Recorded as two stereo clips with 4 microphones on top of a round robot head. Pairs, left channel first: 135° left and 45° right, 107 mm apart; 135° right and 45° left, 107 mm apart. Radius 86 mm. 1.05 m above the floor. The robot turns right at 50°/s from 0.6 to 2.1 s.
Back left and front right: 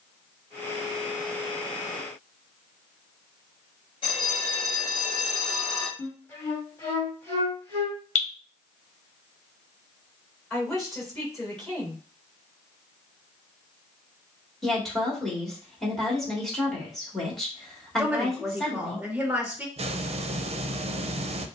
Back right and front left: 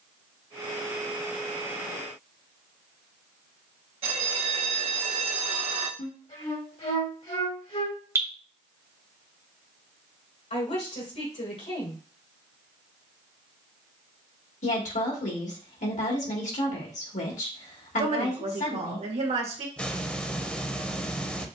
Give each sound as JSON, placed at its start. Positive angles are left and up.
{"t": 4.0, "sound": "a bell", "azimuth_deg": 85, "distance_m": 1.2}
{"t": 6.0, "sound": "a flute", "azimuth_deg": -160, "distance_m": 2.5}
{"t": 8.2, "sound": "dripping", "azimuth_deg": 115, "distance_m": 1.3}
{"t": 10.5, "sound": "a woman speaking", "azimuth_deg": -140, "distance_m": 3.5}
{"t": 14.6, "sound": "a woman speaking", "azimuth_deg": -140, "distance_m": 2.0}
{"t": 18.0, "sound": "a woman speaking", "azimuth_deg": 30, "distance_m": 1.9}
{"t": 19.8, "sound": "a hiss", "azimuth_deg": -55, "distance_m": 0.6}